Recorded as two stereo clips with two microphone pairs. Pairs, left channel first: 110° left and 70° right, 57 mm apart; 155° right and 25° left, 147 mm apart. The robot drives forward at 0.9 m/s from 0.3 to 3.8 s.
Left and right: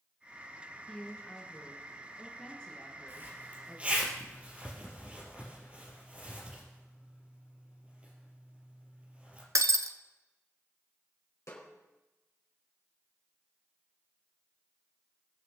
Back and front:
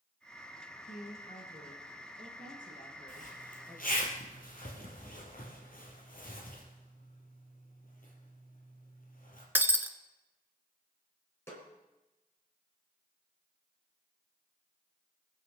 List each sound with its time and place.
0.9 s a woman speaking: 170° right, 2.5 m; by 4.1 s 175° right, 5 m
3.1 s a zipper: 130° right, 3 m; by 9.4 s 135° right, 3 m
9.6 s breaking glass: 50° right, 0.8 m
11.5 s a snare drum: 135° left, 3.5 m